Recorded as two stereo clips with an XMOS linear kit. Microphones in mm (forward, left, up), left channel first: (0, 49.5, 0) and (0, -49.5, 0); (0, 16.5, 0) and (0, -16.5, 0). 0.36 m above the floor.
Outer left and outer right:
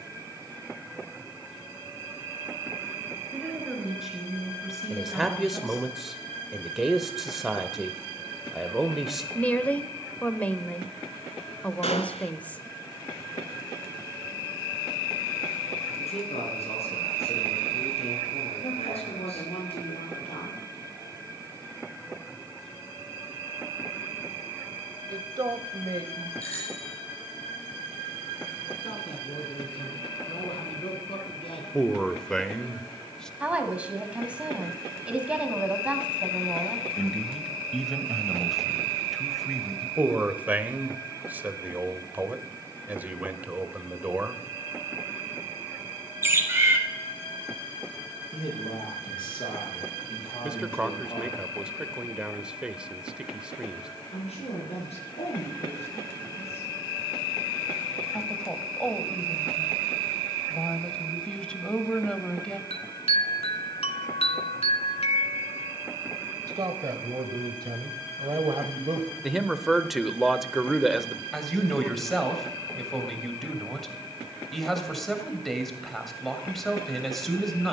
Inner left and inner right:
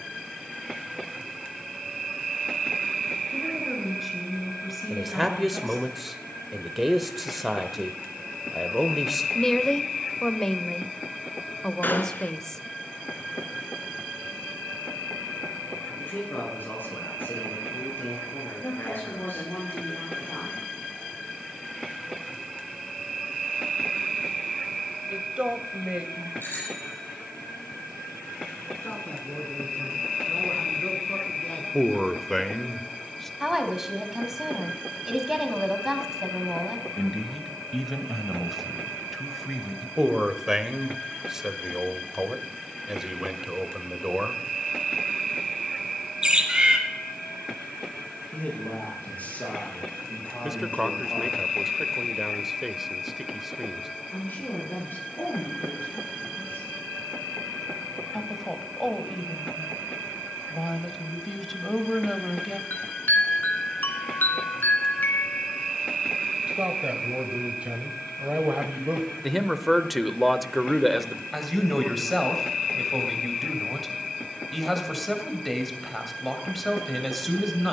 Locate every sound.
3.3 s a woman speaking: centre (ahead or behind), 4.5 m
4.9 s a man speaking: 5° right (ahead or behind), 0.9 m
9.3 s a woman speaking: 15° left (ahead or behind), 0.9 m
11.8 s a gunshot: 80° left, 1.2 m
16.0 s a man speaking: 75° left (ahead or behind), 6 m
18.6 s a woman speaking: 75° left (ahead or behind), 6 m
25.1 s a woman speaking: 40° right (ahead or behind), 1.6 m
26.4 s a bicycle bell: 85° left, 9 m
28.8 s a man speaking: 60° left (ahead or behind), 4 m
31.7 s a man speaking: 5° left (ahead or behind), 0.8 m
33.4 s a woman speaking: 10° right (ahead or behind), 2.5 m
37.0 s a man speaking: centre (ahead or behind), 1.3 m
40.0 s a man speaking: 15° right (ahead or behind), 1.3 m
46.2 s a bird: 25° right (ahead or behind), 2.5 m
48.3 s a man speaking: 50° left (ahead or behind), 7.5 m
50.4 s a man speaking: 10° right (ahead or behind), 0.8 m
54.1 s a woman speaking: 75° left (ahead or behind), 9.5 m
58.1 s a woman speaking: 10° left (ahead or behind), 1.7 m
62.7 s a chime: 80° left, 1.5 m
66.5 s a man speaking: 40° right (ahead or behind), 1.4 m
69.2 s a man speaking: centre (ahead or behind), 0.8 m
71.3 s a man speaking: centre (ahead or behind), 2 m